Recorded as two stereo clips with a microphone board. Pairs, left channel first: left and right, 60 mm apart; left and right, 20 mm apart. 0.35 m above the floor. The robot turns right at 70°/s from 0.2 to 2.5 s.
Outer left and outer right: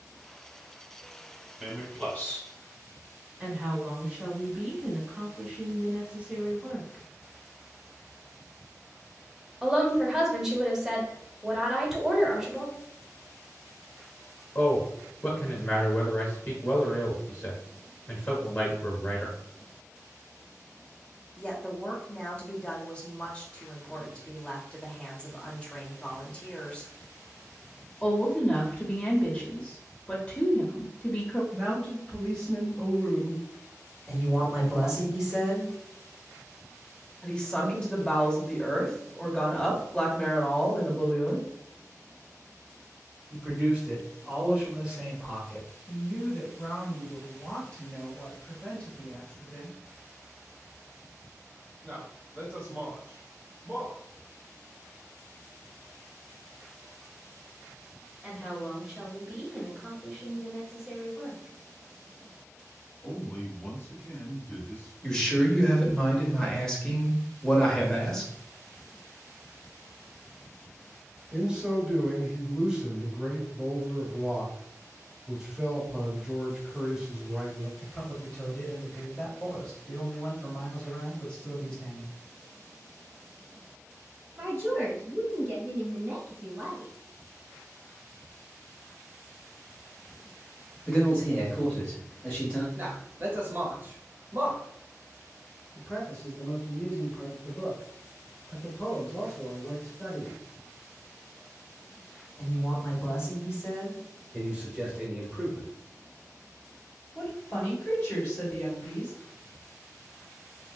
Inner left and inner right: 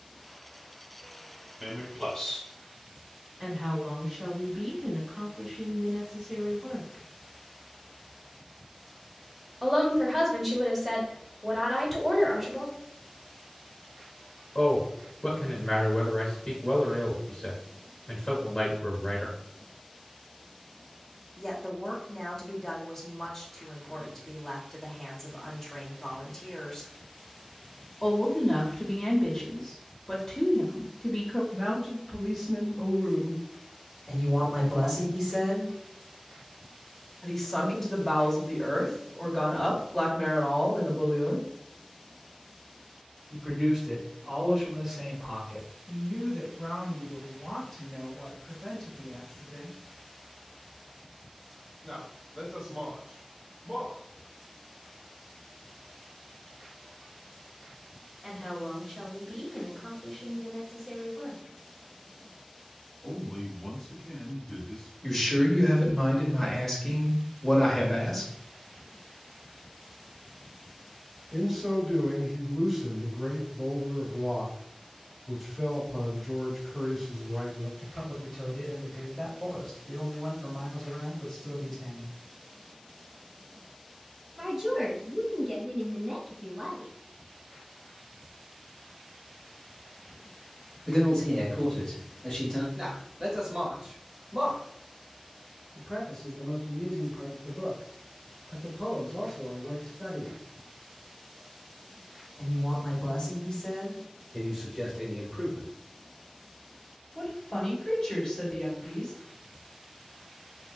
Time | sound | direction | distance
1.6 | a man speaking | straight ahead | 1.0 m
3.4 | a woman speaking | 20° right (ahead or behind) | 1.1 m
9.6 | a woman speaking | 10° right (ahead or behind) | 0.9 m
14.6 | a man speaking | 25° left (ahead or behind) | 1.0 m
21.4 | a woman speaking | 15° left (ahead or behind) | 0.8 m
28.0 | a woman speaking | 20° left (ahead or behind) | 0.9 m
31.5 | a woman speaking | 5° left (ahead or behind) | 1.3 m
34.1 | a woman speaking | 10° right (ahead or behind) | 1.5 m
37.2 | a woman speaking | 15° left (ahead or behind) | 1.0 m
43.3 | a man speaking | 15° right (ahead or behind) | 1.2 m
45.9 | a woman speaking | 15° left (ahead or behind) | 1.6 m
51.8 | a man speaking | 15° left (ahead or behind) | 1.7 m
58.2 | a woman speaking | 10° right (ahead or behind) | 1.4 m
63.0 | a man speaking | 30° left (ahead or behind) | 2.0 m
65.0 | a man speaking | 10° left (ahead or behind) | 0.9 m
71.3 | a man speaking | 15° right (ahead or behind) | 0.9 m
77.8 | a man speaking | 15° left (ahead or behind) | 1.6 m
84.4 | a woman speaking | 35° right (ahead or behind) | 1.7 m
90.9 | a man speaking | 15° left (ahead or behind) | 1.0 m
92.8 | a man speaking | 35° right (ahead or behind) | 0.9 m
95.8 | a man speaking | 25° left (ahead or behind) | 1.5 m
102.4 | a woman speaking | 40° left (ahead or behind) | 1.7 m
104.3 | a man speaking | 20° right (ahead or behind) | 0.9 m
107.2 | a woman speaking | 20° left (ahead or behind) | 1.6 m